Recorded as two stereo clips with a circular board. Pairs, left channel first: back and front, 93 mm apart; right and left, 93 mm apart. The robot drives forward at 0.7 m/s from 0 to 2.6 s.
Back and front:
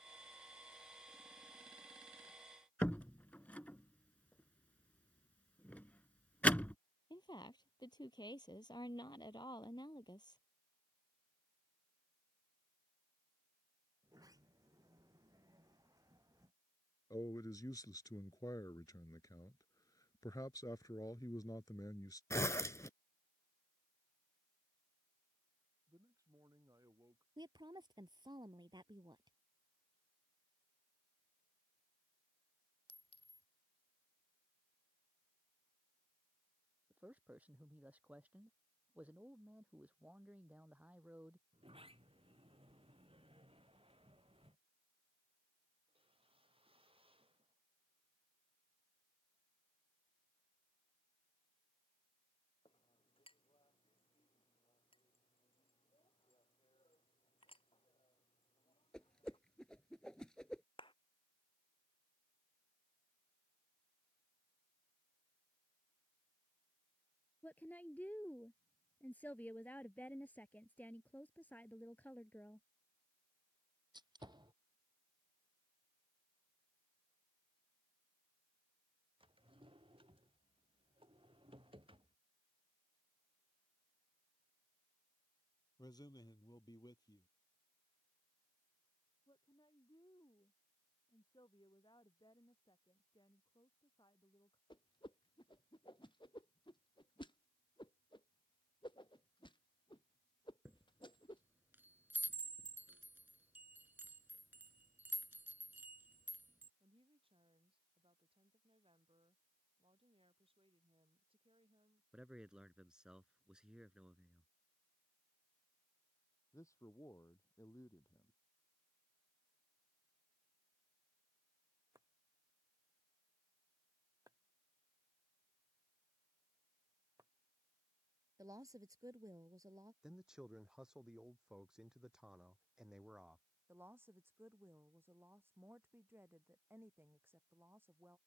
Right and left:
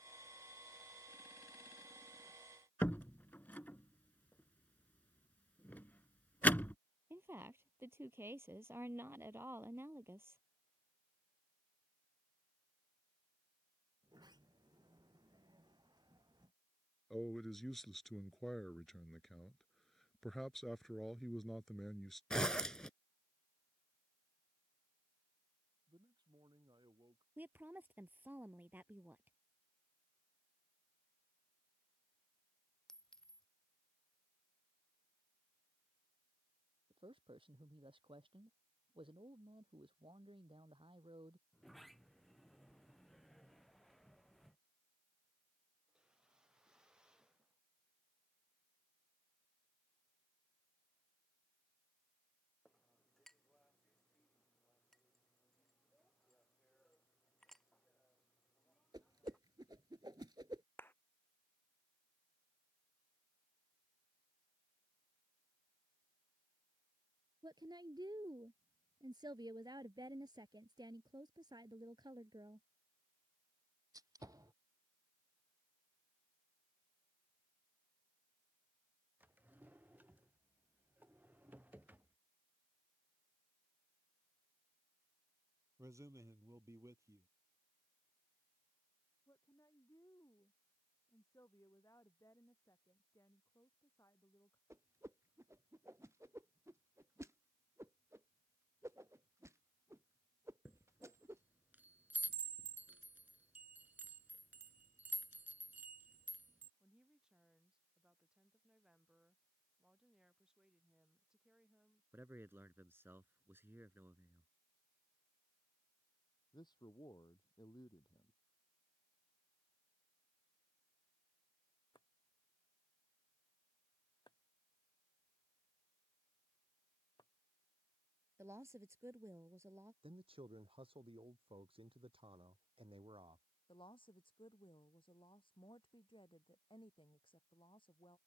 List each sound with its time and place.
2.8 s a door slam: 130° right
7.1 s a woman speaking: 150° left
14.0 s a sliding door: 50° left
17.1 s a man speaking: 175° right
22.3 s a zipper: 165° right
25.9 s a man speaking: 50° left
27.4 s a woman speaking: 25° left
32.9 s a clink: 175° right
36.9 s a man speaking: 75° left
41.5 s a sliding door: straight ahead
45.9 s a whoosh: 10° left
52.6 s a clink: 175° right
58.9 s a whoosh: 100° left
60.8 s a clap: 160° right
67.4 s a woman speaking: 115° left
73.9 s a gunshot: 40° left
79.2 s a drawer: 20° left
85.8 s a man speaking: 145° left
89.3 s a woman speaking: 145° right
94.7 s a whoosh: 150° left
100.7 s a chime: 40° left
106.8 s a woman speaking: 10° left
112.1 s a man speaking: 70° left
116.5 s a man speaking: 125° right
122.0 s chopping: 50° right
128.4 s a woman speaking: 40° left
130.0 s a man speaking: 85° left
133.7 s a woman speaking: 65° right